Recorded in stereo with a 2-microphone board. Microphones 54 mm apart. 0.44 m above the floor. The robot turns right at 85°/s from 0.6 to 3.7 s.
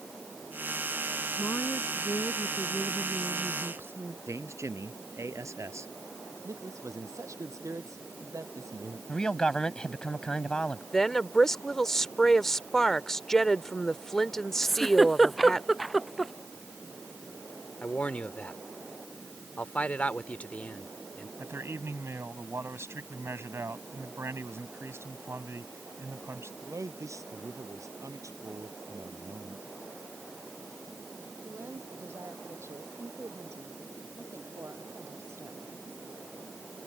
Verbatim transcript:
Marius reeled with the weight of a man who had James Jimmy, A S S. Nicholas was in such good spirits that this meant the real government had become a kind of oligarchy. Then a brisk little spray of sparks jetted from the flint and steel of her pat. I warn you of that. I'll fight it out with you to the end. And at their evening meal, the water was strictly measured out, and the brandy was increased in quantity in the punch. Below this, the river was unexplored and unknown.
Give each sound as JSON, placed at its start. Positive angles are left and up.
{"t": 1.4, "sound": "a woman speaking", "azimuth_deg": 30}
{"t": 4.3, "sound": "a man speaking", "side_deg": -65}
{"t": 6.4, "sound": "a man speaking", "side_deg": -80}
{"t": 9.1, "sound": "a man speaking", "side_deg": 15}
{"t": 10.9, "sound": "a woman speaking", "side_deg": 10}
{"t": 14.6, "sound": "a giggle", "side_deg": 0}
{"t": 17.8, "sound": "a man speaking", "side_deg": 25}
{"t": 21.4, "sound": "a man speaking", "side_deg": -55}
{"t": 26.6, "sound": "a man speaking", "side_deg": -75}
{"t": 31.4, "sound": "a woman speaking", "side_deg": -60}